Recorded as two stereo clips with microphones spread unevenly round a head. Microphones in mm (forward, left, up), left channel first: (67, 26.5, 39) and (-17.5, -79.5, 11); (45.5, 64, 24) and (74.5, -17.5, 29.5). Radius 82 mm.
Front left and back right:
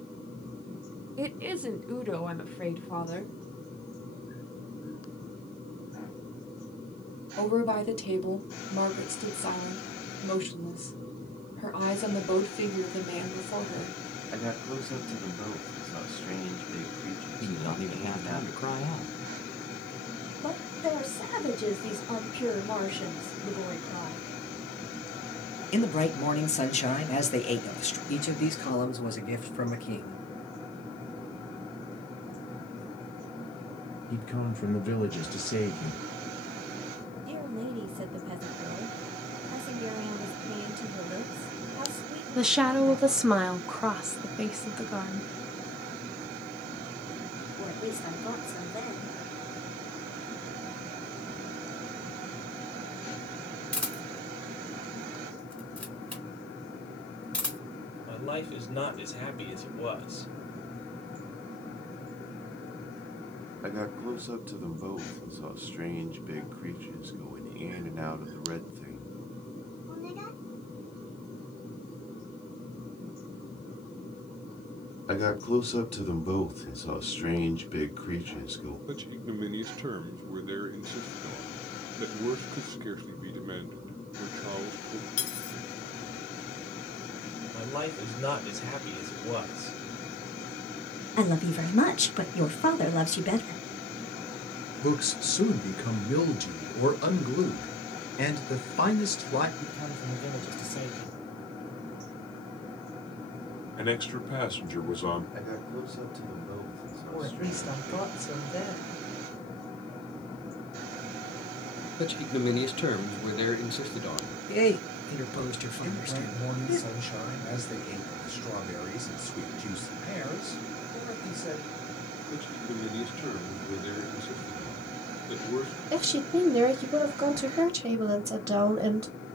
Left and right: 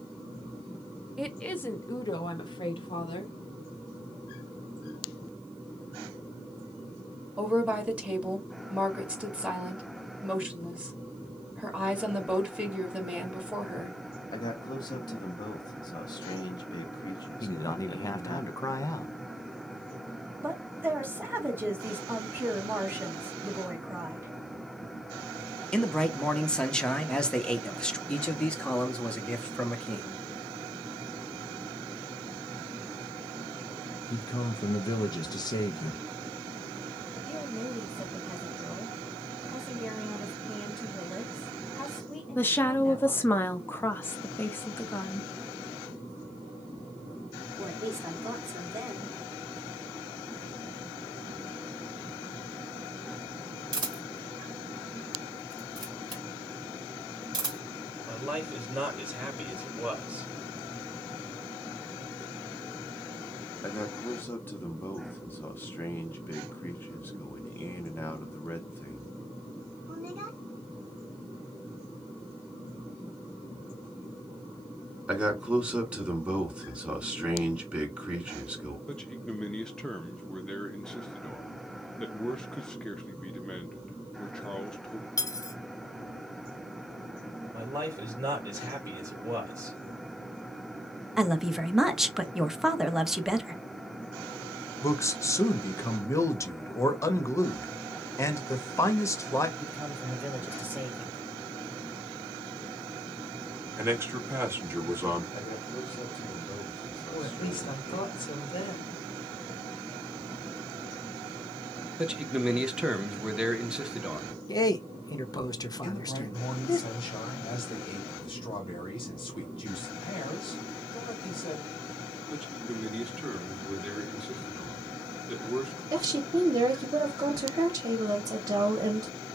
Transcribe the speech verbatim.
It isn't Udo, I'm afraid, Father. Over by the table, Margaret stood silent, motionless, her eyes on the bowed figure of the man before her. I got close up to them both and saw strange big creatures. You don't even have time to cry out. But they're savages, these unpure Martians, the boy cried. In the bright morning sunshine, as they ate of the straw, each of these columns was a gift from a king. He'd come from the villages to save you. Dear lady, said the peasant girl, pressing Mariana's hand to her lips. How sweet. The shadow of a smile crossed the face of the guard. Or at least I thought so then. My life is not as happy as it was. I got close up to them both and saw strange big creatures going in and out of the red thing. I got close up to them both and saw strange big creatures go. Such ignominious terms were there insisted on that worse could scarcely be demanded. For Charles Cook. My life is not as happy as it was. I love you very much, but your father loves you better. Books soon become mildewed or unglued, and the finest light would come from the villages to save you. An extra passenger was on. I got close up to the boat. Or at least I thought so then. Such ignominious terms were there insisted on. Yay! Interposed her father. In bright morning sunshine, as they ate the strawberries and sweet juicy pears, Dorothy said, such ignominious terms were there insisted on. That worst. If she'd been there, he would have gone to her table and sat down and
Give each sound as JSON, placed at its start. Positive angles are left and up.
{"t": 1.2, "sound": "a woman speaking", "azimuth_deg": -155, "distance_m": 0.5}
{"t": 7.4, "sound": "a woman speaking", "azimuth_deg": 5, "distance_m": 1.9}
{"t": 14.3, "sound": "a man speaking", "azimuth_deg": 140, "distance_m": 1.1}
{"t": 17.4, "sound": "a man speaking", "azimuth_deg": 90, "distance_m": 0.5}
{"t": 20.4, "sound": "a woman speaking", "azimuth_deg": -5, "distance_m": 1.7}
{"t": 25.7, "sound": "a man speaking", "azimuth_deg": 40, "distance_m": 0.9}
{"t": 28.1, "sound": "a man speaking", "azimuth_deg": 35, "distance_m": 0.9}
{"t": 34.1, "sound": "a man speaking", "azimuth_deg": 80, "distance_m": 0.7}
{"t": 37.3, "sound": "a woman speaking", "azimuth_deg": -165, "distance_m": 1.0}
{"t": 42.4, "sound": "a woman speaking", "azimuth_deg": 160, "distance_m": 0.6}
{"t": 47.6, "sound": "a woman speaking", "azimuth_deg": -15, "distance_m": 2.5}
{"t": 53.7, "sound": "a camera shutter", "azimuth_deg": -30, "distance_m": 2.5}
{"t": 58.1, "sound": "a man speaking", "azimuth_deg": 5, "distance_m": 2.0}
{"t": 63.6, "sound": "a man speaking", "azimuth_deg": 170, "distance_m": 0.8}
{"t": 69.9, "sound": "a woman speaking", "azimuth_deg": -20, "distance_m": 1.7}
{"t": 75.1, "sound": "a man speaking", "azimuth_deg": 5, "distance_m": 2.5}
{"t": 78.9, "sound": "a man speaking", "azimuth_deg": -170, "distance_m": 0.6}
{"t": 85.2, "sound": "cutlery clinking", "azimuth_deg": 60, "distance_m": 0.7}
{"t": 87.5, "sound": "a man speaking", "azimuth_deg": -25, "distance_m": 1.9}
{"t": 91.2, "sound": "a woman speaking", "azimuth_deg": 15, "distance_m": 1.0}
{"t": 94.8, "sound": "a man speaking", "azimuth_deg": 55, "distance_m": 1.1}
{"t": 99.6, "sound": "a man speaking", "azimuth_deg": 0, "distance_m": 2.0}
{"t": 103.8, "sound": "a man speaking", "azimuth_deg": -10, "distance_m": 1.5}
{"t": 105.3, "sound": "a man speaking", "azimuth_deg": 140, "distance_m": 2.5}
{"t": 107.1, "sound": "a woman speaking", "azimuth_deg": 125, "distance_m": 1.6}
{"t": 112.0, "sound": "a man speaking", "azimuth_deg": 10, "distance_m": 0.9}
{"t": 114.5, "sound": "a man speaking", "azimuth_deg": 70, "distance_m": 0.9}
{"t": 115.8, "sound": "a man speaking", "azimuth_deg": 145, "distance_m": 2.5}
{"t": 122.3, "sound": "a man speaking", "azimuth_deg": 5, "distance_m": 2.5}
{"t": 125.9, "sound": "a woman speaking", "azimuth_deg": -100, "distance_m": 0.9}